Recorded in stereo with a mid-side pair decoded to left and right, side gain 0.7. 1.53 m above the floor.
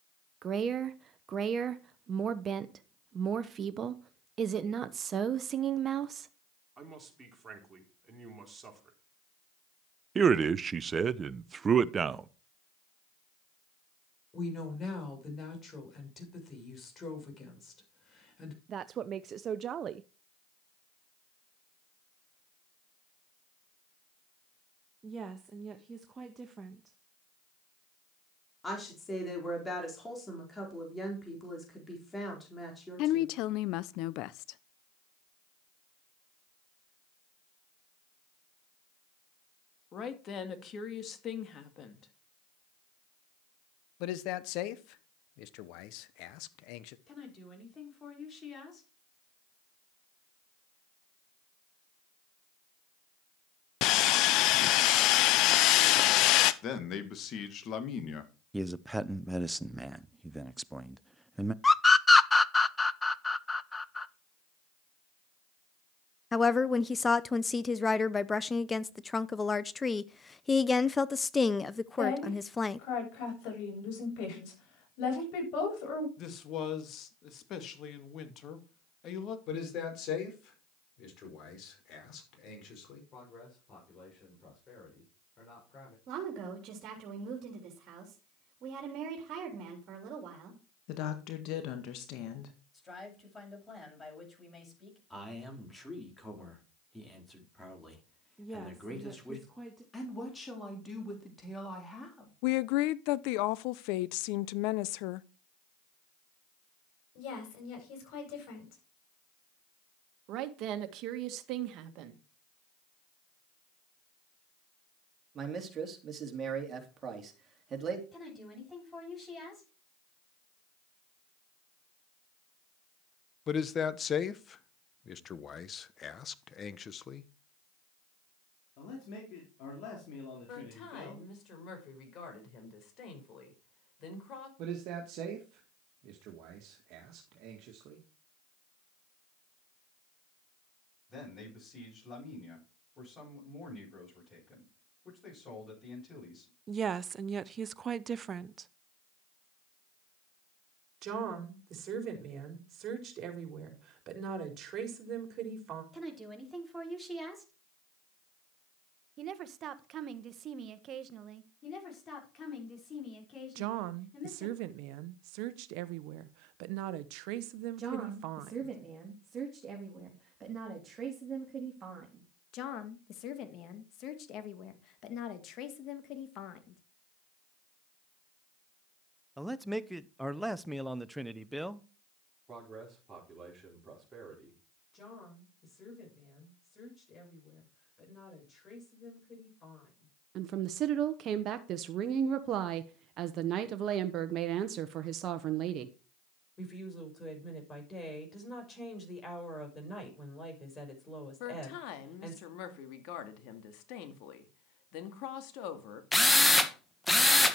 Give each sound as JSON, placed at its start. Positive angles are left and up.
{"t": 0.4, "sound": "a woman speaking", "azimuth_deg": -35, "distance_m": 0.9}
{"t": 6.8, "sound": "a man speaking", "azimuth_deg": -25, "distance_m": 4.0}
{"t": 10.2, "sound": "a man speaking", "azimuth_deg": -30, "distance_m": 0.7}
{"t": 14.3, "sound": "a woman speaking", "azimuth_deg": 25, "distance_m": 6.5}
{"t": 18.7, "sound": "a woman speaking", "azimuth_deg": -40, "distance_m": 0.5}
{"t": 25.0, "sound": "a woman speaking", "azimuth_deg": -25, "distance_m": 1.3}
{"t": 28.6, "sound": "a woman speaking", "azimuth_deg": 15, "distance_m": 4.0}
{"t": 33.0, "sound": "a woman speaking", "azimuth_deg": 60, "distance_m": 0.8}
{"t": 39.9, "sound": "a woman speaking", "azimuth_deg": 40, "distance_m": 2.5}
{"t": 44.0, "sound": "a man speaking", "azimuth_deg": 65, "distance_m": 1.1}
{"t": 47.1, "sound": "a woman speaking", "azimuth_deg": 30, "distance_m": 5.0}
{"t": 53.8, "sound": "sawing", "azimuth_deg": 60, "distance_m": 0.8}
{"t": 56.6, "sound": "a man speaking", "azimuth_deg": 45, "distance_m": 2.0}
{"t": 58.5, "sound": "a man speaking", "azimuth_deg": -5, "distance_m": 0.7}
{"t": 61.6, "sound": "a scream", "azimuth_deg": 15, "distance_m": 0.9}
{"t": 66.3, "sound": "a woman speaking", "azimuth_deg": 20, "distance_m": 0.6}
{"t": 72.0, "sound": "a woman speaking", "azimuth_deg": 60, "distance_m": 8.5}
{"t": 76.2, "sound": "a man speaking", "azimuth_deg": 50, "distance_m": 2.5}
{"t": 79.5, "sound": "a man speaking", "azimuth_deg": 50, "distance_m": 5.5}
{"t": 83.1, "sound": "a man speaking", "azimuth_deg": 35, "distance_m": 6.5}
{"t": 86.1, "sound": "a woman speaking", "azimuth_deg": -50, "distance_m": 3.5}
{"t": 90.9, "sound": "a woman speaking", "azimuth_deg": 60, "distance_m": 1.7}
{"t": 92.7, "sound": "a man speaking", "azimuth_deg": 20, "distance_m": 8.5}
{"t": 95.1, "sound": "a man speaking", "azimuth_deg": 10, "distance_m": 4.5}
{"t": 98.4, "sound": "a woman speaking", "azimuth_deg": -10, "distance_m": 2.0}
{"t": 99.9, "sound": "a woman speaking", "azimuth_deg": 15, "distance_m": 4.0}
{"t": 102.4, "sound": "a woman speaking", "azimuth_deg": 70, "distance_m": 0.7}
{"t": 107.2, "sound": "a woman speaking", "azimuth_deg": 65, "distance_m": 8.0}
{"t": 110.3, "sound": "a woman speaking", "azimuth_deg": -55, "distance_m": 1.8}
{"t": 115.3, "sound": "a man speaking", "azimuth_deg": -35, "distance_m": 3.5}
{"t": 118.1, "sound": "a woman speaking", "azimuth_deg": 20, "distance_m": 9.0}
{"t": 123.5, "sound": "a man speaking", "azimuth_deg": 35, "distance_m": 1.1}
{"t": 128.8, "sound": "a man speaking", "azimuth_deg": 65, "distance_m": 4.0}
{"t": 130.5, "sound": "a woman speaking", "azimuth_deg": 45, "distance_m": 6.0}
{"t": 134.6, "sound": "a man speaking", "azimuth_deg": -60, "distance_m": 1.9}
{"t": 141.1, "sound": "a man speaking", "azimuth_deg": 25, "distance_m": 9.5}
{"t": 146.7, "sound": "a woman speaking", "azimuth_deg": -35, "distance_m": 0.7}
{"t": 151.0, "sound": "a woman speaking", "azimuth_deg": -45, "distance_m": 4.0}
{"t": 155.9, "sound": "a woman speaking", "azimuth_deg": -5, "distance_m": 4.5}
{"t": 159.2, "sound": "a woman speaking", "azimuth_deg": -45, "distance_m": 1.4}
{"t": 161.6, "sound": "a woman speaking", "azimuth_deg": 35, "distance_m": 5.5}
{"t": 163.6, "sound": "a woman speaking", "azimuth_deg": -70, "distance_m": 0.9}
{"t": 167.8, "sound": "a woman speaking", "azimuth_deg": -30, "distance_m": 3.5}
{"t": 172.5, "sound": "a woman speaking", "azimuth_deg": 50, "distance_m": 2.0}
{"t": 179.4, "sound": "a man speaking", "azimuth_deg": -5, "distance_m": 0.9}
{"t": 182.5, "sound": "a man speaking", "azimuth_deg": -20, "distance_m": 4.5}
{"t": 184.9, "sound": "a woman speaking", "azimuth_deg": 30, "distance_m": 8.0}
{"t": 190.3, "sound": "a woman speaking", "azimuth_deg": -45, "distance_m": 1.2}
{"t": 196.6, "sound": "a woman speaking", "azimuth_deg": 20, "distance_m": 6.0}
{"t": 201.4, "sound": "a woman speaking", "azimuth_deg": 65, "distance_m": 2.5}
{"t": 206.1, "sound": "a drill", "azimuth_deg": 10, "distance_m": 1.8}